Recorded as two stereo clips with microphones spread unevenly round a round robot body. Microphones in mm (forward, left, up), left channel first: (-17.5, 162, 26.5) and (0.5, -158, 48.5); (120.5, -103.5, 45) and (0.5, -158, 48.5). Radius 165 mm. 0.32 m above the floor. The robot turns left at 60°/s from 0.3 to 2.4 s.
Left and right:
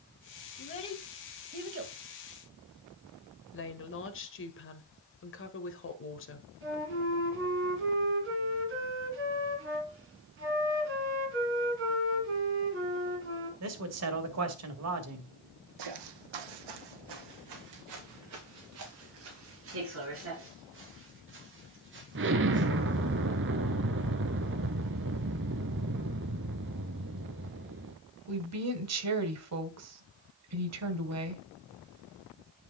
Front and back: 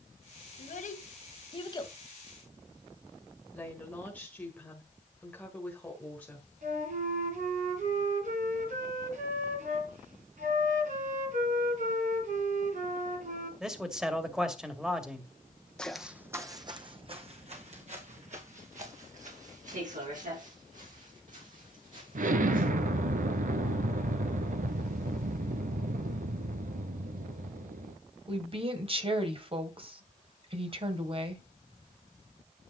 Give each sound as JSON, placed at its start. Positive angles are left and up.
{"t": 0.6, "sound": "a child speaking", "azimuth_deg": 40, "distance_m": 1.5}
{"t": 3.5, "sound": "a woman speaking", "azimuth_deg": 95, "distance_m": 1.6}
{"t": 6.6, "sound": "a flute", "azimuth_deg": -140, "distance_m": 2.5}
{"t": 13.6, "sound": "a man speaking", "azimuth_deg": -70, "distance_m": 2.0}
{"t": 15.8, "sound": "footsteps", "azimuth_deg": -60, "distance_m": 1.3}
{"t": 22.1, "sound": "an explosion", "azimuth_deg": -140, "distance_m": 0.8}
{"t": 28.3, "sound": "a woman speaking", "azimuth_deg": -120, "distance_m": 2.0}